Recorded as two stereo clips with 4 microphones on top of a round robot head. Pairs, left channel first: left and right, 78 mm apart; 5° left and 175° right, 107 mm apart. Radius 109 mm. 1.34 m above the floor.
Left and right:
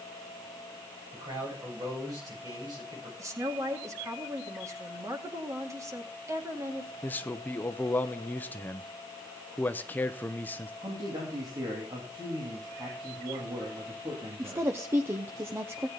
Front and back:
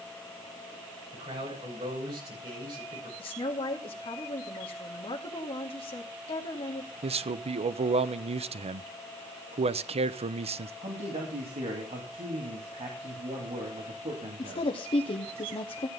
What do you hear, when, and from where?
1.1 s a man speaking: 135° right, 9 m
3.2 s a woman speaking: 40° right, 2.5 m
7.0 s a man speaking: 160° left, 0.7 m
10.8 s a man speaking: 145° right, 3 m
14.4 s a woman speaking: 30° right, 1.1 m